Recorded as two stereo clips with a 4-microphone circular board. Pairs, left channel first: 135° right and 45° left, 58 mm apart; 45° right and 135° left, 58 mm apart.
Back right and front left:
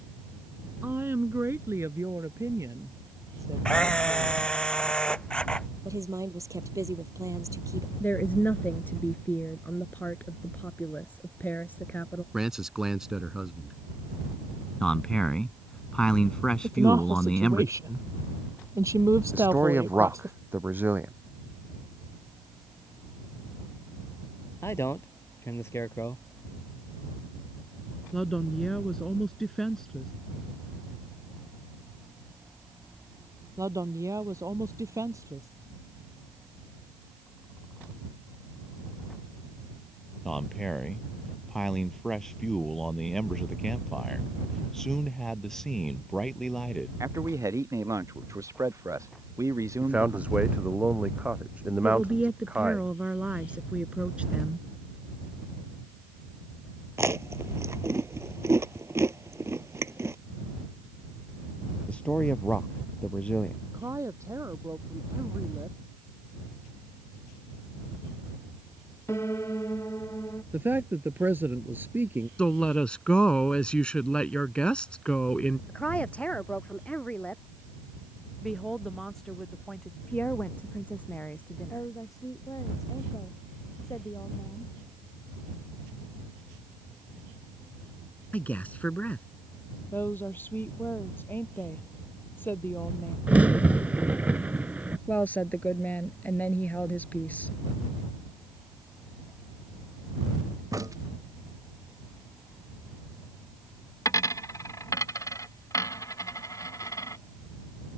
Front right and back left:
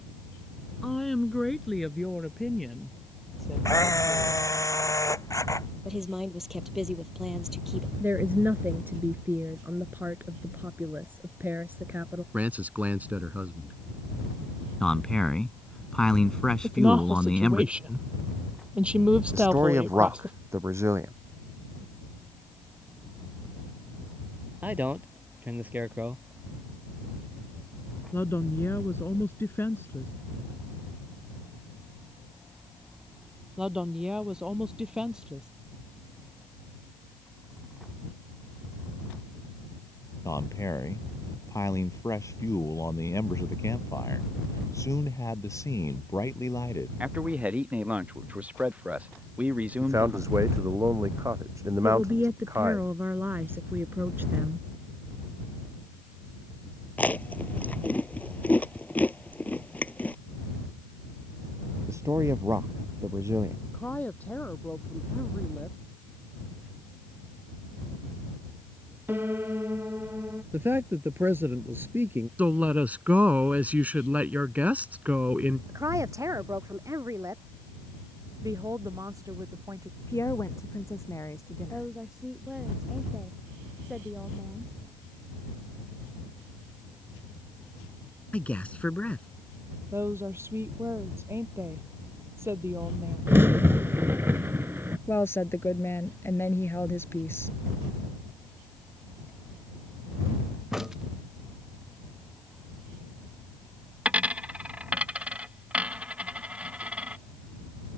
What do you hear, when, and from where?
0.8 s a woman speaking: 35° left; by 4.5 s 45° left
3.6 s a camera shutter: 60° right
5.8 s a woman speaking: 55° left
8.0 s a woman speaking: 175° left
12.3 s a man speaking: 120° left
14.8 s a man speaking: 95° right
16.6 s a woman speaking: 65° left
19.3 s a man speaking: 100° left
24.6 s a man speaking: 165° right
28.1 s a woman speaking: 55° right
33.6 s a woman speaking: 60° left
40.2 s a man speaking: 55° right
47.0 s a man speaking: 70° left
49.8 s a man speaking: 110° left
51.8 s a woman speaking: 105° left
57.0 s chewing: 15° left
61.9 s a man speaking: 160° left
63.7 s a woman speaking: 15° left
69.1 s a piano: 170° right
70.5 s a man speaking: 95° left
72.4 s a woman speaking: 170° left
75.7 s a woman speaking: 160° left
78.4 s a woman speaking: 140° left
80.1 s a woman speaking: 75° right
81.7 s a woman speaking: 145° right
88.3 s a man speaking: 95° right
89.9 s a woman speaking: 175° left
93.3 s a crack: 100° left
95.1 s a woman speaking: 80° right
100.7 s a crack: 55° left
104.0 s a dropped coin: 155° right